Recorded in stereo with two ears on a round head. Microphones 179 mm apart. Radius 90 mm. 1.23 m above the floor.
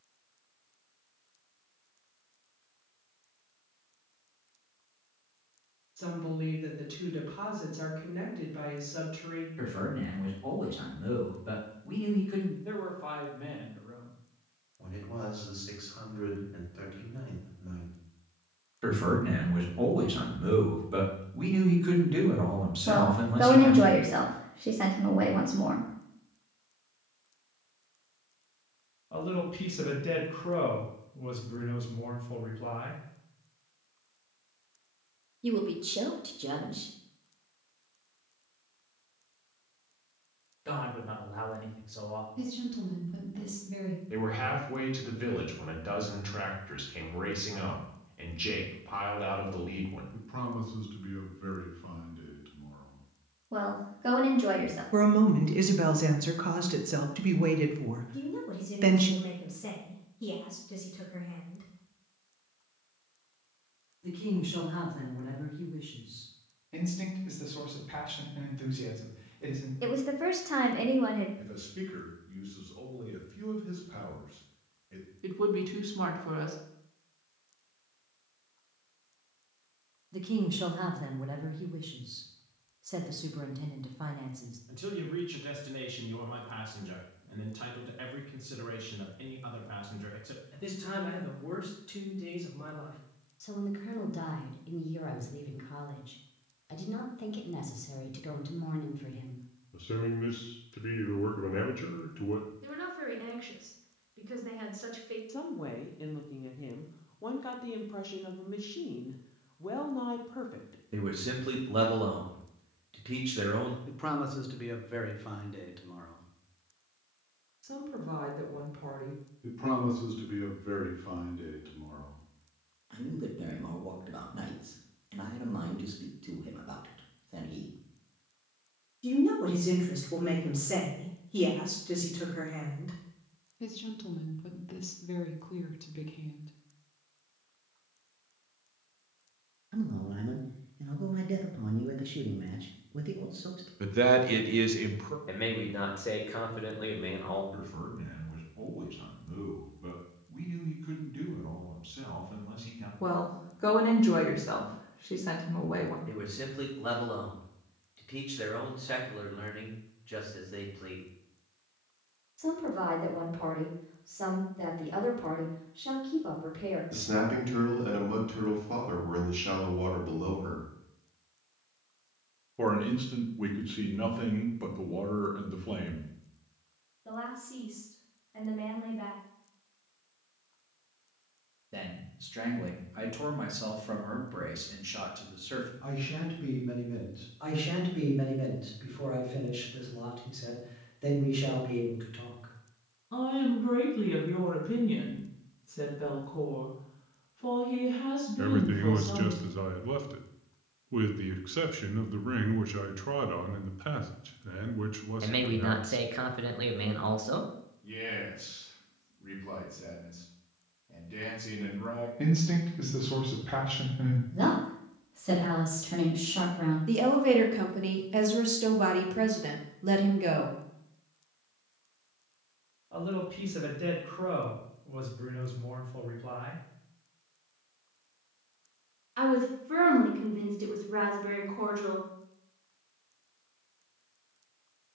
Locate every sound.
6.0 s a woman speaking: 25° right (ahead or behind), 1.6 m
9.6 s a man speaking: 15° right (ahead or behind), 2.5 m
12.6 s a man speaking: 5° left (ahead or behind), 2 m
14.8 s a man speaking: 5° right (ahead or behind), 2.5 m
18.8 s a man speaking: 25° right (ahead or behind), 1.3 m
22.9 s a woman speaking: 10° right (ahead or behind), 0.6 m
29.1 s a man speaking: 30° left (ahead or behind), 1.2 m
35.4 s a woman speaking: 30° right (ahead or behind), 0.7 m
40.6 s a man speaking: centre (ahead or behind), 1.7 m
42.4 s a woman speaking: 40° right (ahead or behind), 1.7 m
44.1 s a man speaking: 5° right (ahead or behind), 1.3 m
50.1 s a man speaking: 80° right, 1.1 m
53.5 s a woman speaking: 30° right (ahead or behind), 1.2 m
54.9 s a woman speaking: 40° right (ahead or behind), 0.6 m
58.1 s a woman speaking: 15° left (ahead or behind), 1.7 m
64.0 s a woman speaking: 25° right (ahead or behind), 1.6 m
66.7 s a man speaking: 5° right (ahead or behind), 2.5 m
69.8 s a woman speaking: 15° right (ahead or behind), 0.7 m
71.4 s a man speaking: 35° right (ahead or behind), 1.6 m
75.2 s a woman speaking: 75° right (ahead or behind), 0.8 m
80.1 s a woman speaking: 20° right (ahead or behind), 0.7 m
84.7 s a man speaking: 80° right, 0.8 m
90.5 s a man speaking: 5° left (ahead or behind), 2.5 m
93.4 s a woman speaking: 30° left (ahead or behind), 0.9 m
99.7 s a man speaking: 45° left (ahead or behind), 0.5 m
102.6 s a woman speaking: 60° right (ahead or behind), 1.0 m
105.3 s a woman speaking: 20° left (ahead or behind), 0.5 m
110.9 s a man speaking: 30° right (ahead or behind), 0.6 m
113.9 s a man speaking: centre (ahead or behind), 0.7 m
117.6 s a woman speaking: 50° right (ahead or behind), 1.1 m
119.4 s a man speaking: 20° right (ahead or behind), 1.8 m
122.9 s a man speaking: 30° right (ahead or behind), 0.9 m
129.0 s a woman speaking: 10° left (ahead or behind), 2.5 m
133.6 s a woman speaking: 30° left (ahead or behind), 0.5 m
139.7 s a man speaking: 45° right (ahead or behind), 0.6 m
143.8 s a man speaking: 50° right (ahead or behind), 0.5 m
145.3 s a man speaking: 15° left (ahead or behind), 0.9 m
147.5 s a man speaking: 40° right (ahead or behind), 1.7 m
153.0 s a woman speaking: 15° left (ahead or behind), 0.7 m
156.1 s a man speaking: 10° left (ahead or behind), 2 m
162.4 s a woman speaking: 20° right (ahead or behind), 1.8 m
166.9 s a man speaking: 35° right (ahead or behind), 1.2 m
172.6 s a man speaking: 5° right (ahead or behind), 0.9 m
177.1 s a woman speaking: 15° left (ahead or behind), 2.5 m
181.7 s a man speaking: 15° right (ahead or behind), 1.0 m
185.8 s a man speaking: 20° left (ahead or behind), 1.4 m
187.4 s a man speaking: 5° right (ahead or behind), 2.5 m
193.1 s a woman speaking: 15° left (ahead or behind), 1.7 m
198.4 s a man speaking: 70° right (ahead or behind), 0.5 m
205.2 s a man speaking: 80° right, 0.6 m
207.8 s a man speaking: 10° left (ahead or behind), 2.5 m
212.2 s a man speaking: 5° right (ahead or behind), 0.8 m
214.3 s a woman speaking: 30° right (ahead or behind), 2.0 m
216.9 s a woman speaking: 35° right (ahead or behind), 0.7 m
222.9 s a man speaking: 30° right (ahead or behind), 1.5 m
229.2 s a woman speaking: 40° right (ahead or behind), 1.2 m